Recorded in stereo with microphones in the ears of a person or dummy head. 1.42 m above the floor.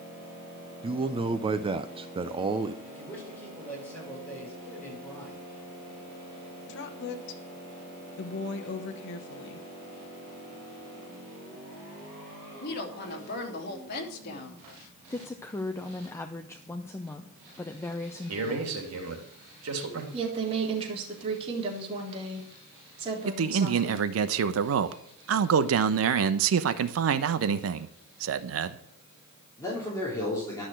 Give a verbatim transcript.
You will know by that that all... You wish to keep awake several days, put it in brine. Trot looked the boy over carefully. We don't want to burn the whole fence down. This occurred on an average once a month, but at various intervals. Hear me, said Gimlet. Just what... Yet they may interest the Three Kingdoms one day. Said if the Indian ever gets here with a rope, I'll go down there and see if I can find out anything, said Ned. Then from their hills they got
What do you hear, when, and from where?
0.8 s a man speaking: 30° right (ahead or behind), 0.7 m
2.8 s a man speaking: 15° left (ahead or behind), 6.5 m
6.7 s a woman speaking: 65° left (ahead or behind), 1.5 m
12.6 s a woman speaking: 55° left (ahead or behind), 3 m
15.1 s a woman speaking: 10° left (ahead or behind), 0.6 m
18.3 s a man speaking: 85° right, 3 m
20.1 s a woman speaking: 30° right (ahead or behind), 4 m
23.2 s a man speaking: 80° right, 1.0 m
29.6 s a man speaking: 20° left (ahead or behind), 3 m